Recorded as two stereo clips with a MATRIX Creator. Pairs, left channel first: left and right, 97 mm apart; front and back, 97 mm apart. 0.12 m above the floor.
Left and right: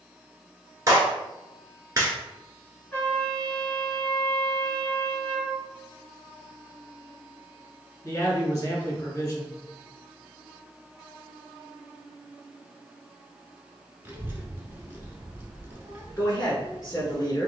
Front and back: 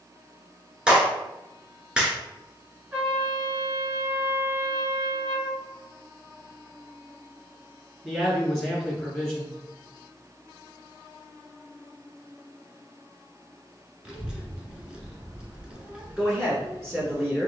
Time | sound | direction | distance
0.9 | a clap | 105° right | 1.1 m
2.9 | a trumpet | 130° left | 1.7 m
8.0 | a man speaking | 75° left | 1.9 m
14.1 | a child speaking | 110° right | 1.3 m
16.2 | a man speaking | 80° left | 1.2 m